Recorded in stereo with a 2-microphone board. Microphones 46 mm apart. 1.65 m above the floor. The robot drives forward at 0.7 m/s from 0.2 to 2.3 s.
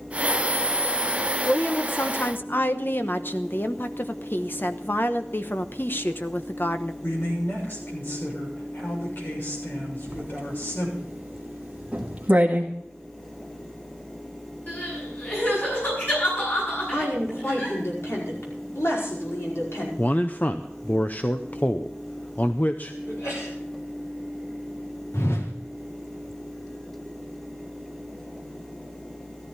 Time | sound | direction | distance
1.4 | a woman speaking | 55° left (ahead or behind) | 1.0 m
7.0 | a man speaking | 60° left (ahead or behind) | 6.5 m
10.1 | writing | 35° right (ahead or behind) | 2 m
14.7 | crying | 50° left (ahead or behind) | 9 m
16.9 | a woman speaking | 80° left | 5.5 m
20.0 | a man speaking | 40° left (ahead or behind) | 0.7 m
23.1 | a sneeze | 80° left | 8.5 m
25.1 | a whoosh | 85° left | 1.7 m